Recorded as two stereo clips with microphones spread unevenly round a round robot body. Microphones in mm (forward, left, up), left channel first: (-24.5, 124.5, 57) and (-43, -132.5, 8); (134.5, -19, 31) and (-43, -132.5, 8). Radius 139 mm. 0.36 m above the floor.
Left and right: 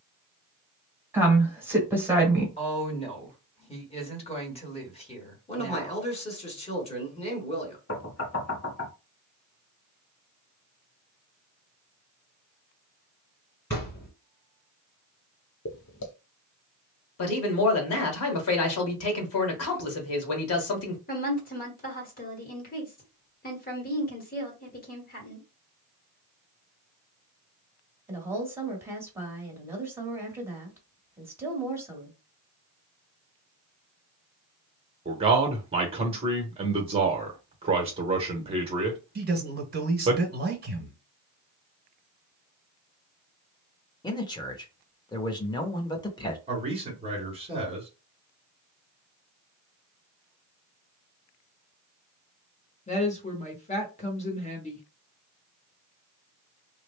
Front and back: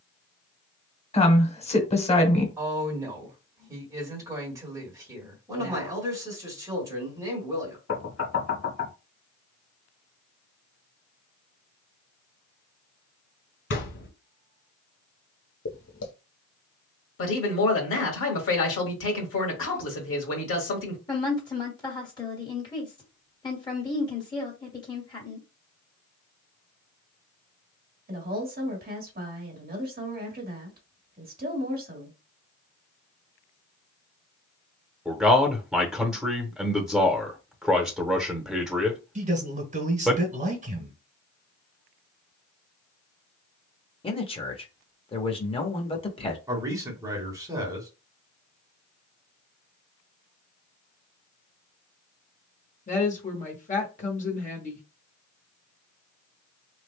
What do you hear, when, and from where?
1.1 s a woman speaking: 25° right, 1.2 m
2.6 s a woman speaking: 155° left, 1.4 m
5.5 s a man speaking: 155° left, 1.6 m
7.9 s knocking: 35° left, 1.5 m
13.7 s a thud: 10° left, 1.7 m
15.7 s footsteps: 60° left, 0.8 m
17.2 s a man speaking: 55° left, 1.4 m
21.1 s a woman speaking: 90° left, 1.5 m
28.1 s a woman speaking: 160° right, 1.5 m
35.0 s a man speaking: 70° right, 0.9 m
39.1 s a man speaking: 115° right, 1.6 m
44.0 s a man speaking: 10° left, 0.8 m
46.5 s a man speaking: 100° right, 1.6 m
52.9 s a woman speaking: 30° left, 0.9 m